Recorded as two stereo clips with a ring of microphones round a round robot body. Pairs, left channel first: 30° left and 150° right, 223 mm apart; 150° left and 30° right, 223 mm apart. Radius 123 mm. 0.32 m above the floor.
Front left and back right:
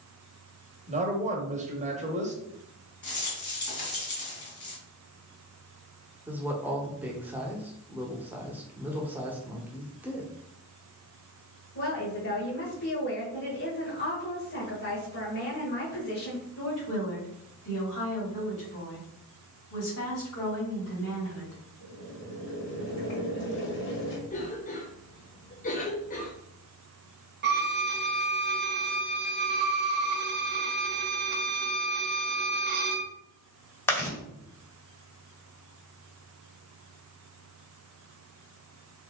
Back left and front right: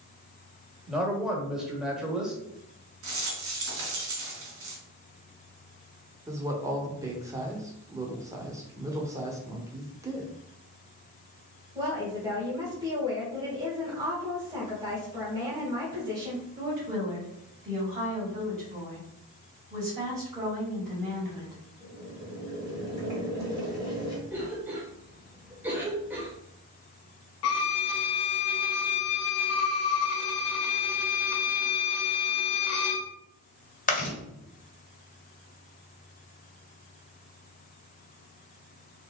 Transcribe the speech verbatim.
Not a one, Mister Naturalist. This is what all the big-sized, little-sized, middle-sized monkeys did. Well, Isabel, you must be aware that it is an awful sacrifice for a man in my position. Fort Willard, the Ohio village boy, was fast growing into manhood.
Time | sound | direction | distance
0.9 | a man speaking | 115° right | 1.3 m
3.0 | a rattle | 25° right | 2.0 m
6.3 | a woman speaking | 80° right | 1.2 m
11.8 | a woman speaking | 30° left | 2.0 m
16.6 | a woman speaking | 40° left | 2.5 m
21.8 | boiling | 45° left | 2 m
24.3 | a cough | 50° left | 1.0 m
27.4 | a violin | 165° left | 0.7 m
33.9 | chewing | 110° left | 2 m